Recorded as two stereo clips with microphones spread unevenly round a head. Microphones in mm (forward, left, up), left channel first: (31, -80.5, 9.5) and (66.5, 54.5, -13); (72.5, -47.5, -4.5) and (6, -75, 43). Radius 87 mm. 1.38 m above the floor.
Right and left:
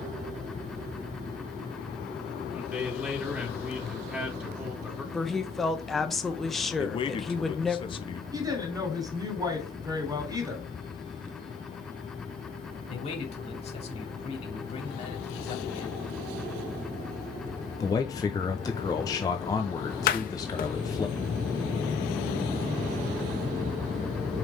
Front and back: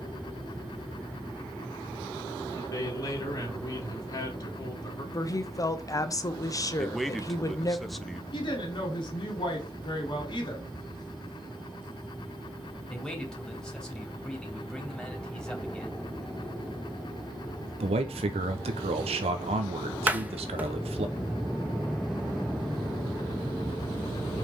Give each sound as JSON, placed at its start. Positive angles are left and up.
{"t": 2.5, "sound": "a man speaking", "azimuth_deg": 0, "distance_m": 4.0}
{"t": 5.1, "sound": "a woman speaking", "azimuth_deg": -15, "distance_m": 1.2}
{"t": 6.8, "sound": "a man speaking", "azimuth_deg": -50, "distance_m": 0.9}
{"t": 8.3, "sound": "a woman speaking", "azimuth_deg": 10, "distance_m": 3.5}
{"t": 12.9, "sound": "a man speaking", "azimuth_deg": -60, "distance_m": 3.0}
{"t": 17.8, "sound": "a man speaking", "azimuth_deg": 180, "distance_m": 0.9}
{"t": 20.1, "sound": "a door slam", "azimuth_deg": -105, "distance_m": 1.0}